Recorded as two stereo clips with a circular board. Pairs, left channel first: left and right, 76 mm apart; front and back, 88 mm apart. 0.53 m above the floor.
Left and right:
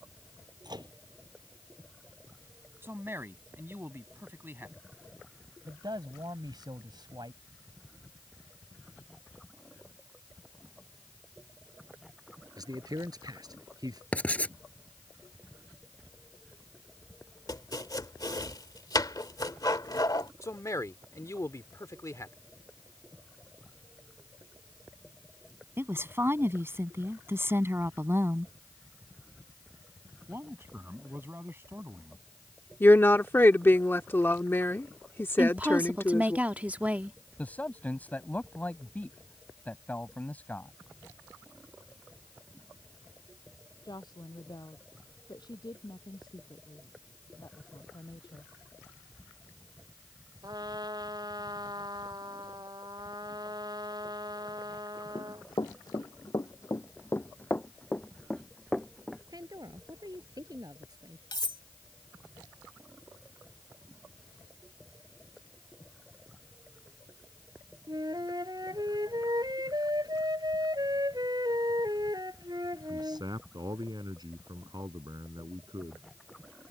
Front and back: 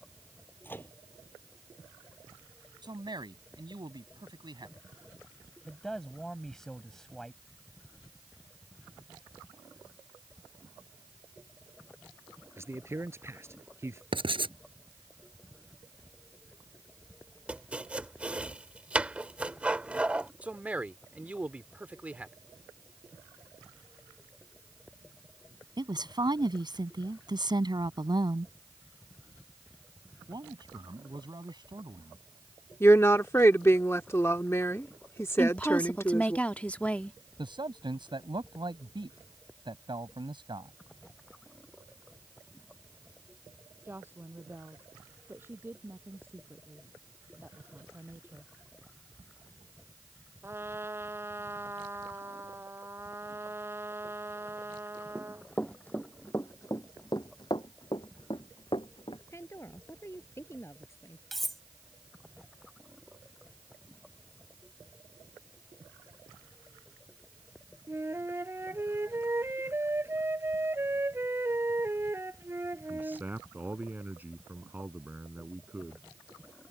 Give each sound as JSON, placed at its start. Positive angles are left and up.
{"t": 0.6, "sound": "a microwave", "azimuth_deg": -65}
{"t": 2.8, "sound": "a man speaking", "azimuth_deg": -150}
{"t": 5.7, "sound": "a man speaking", "azimuth_deg": -85}
{"t": 12.6, "sound": "a man speaking", "azimuth_deg": -120}
{"t": 14.1, "sound": "writing", "azimuth_deg": 160}
{"t": 17.5, "sound": "chopping", "azimuth_deg": 105}
{"t": 20.4, "sound": "a man speaking", "azimuth_deg": 110}
{"t": 25.8, "sound": "a woman speaking", "azimuth_deg": -145}
{"t": 30.3, "sound": "a man speaking", "azimuth_deg": -145}
{"t": 32.8, "sound": "a woman speaking", "azimuth_deg": 45}
{"t": 35.4, "sound": "a woman speaking", "azimuth_deg": -50}
{"t": 37.4, "sound": "a man speaking", "azimuth_deg": 160}
{"t": 43.8, "sound": "a woman speaking", "azimuth_deg": 115}
{"t": 50.4, "sound": "a trumpet", "azimuth_deg": -115}
{"t": 55.1, "sound": "running footsteps", "azimuth_deg": 85}
{"t": 59.3, "sound": "a woman speaking", "azimuth_deg": -60}
{"t": 61.3, "sound": "cutlery clinking", "azimuth_deg": 90}
{"t": 67.9, "sound": "a flute", "azimuth_deg": -115}
{"t": 72.9, "sound": "a man speaking", "azimuth_deg": -110}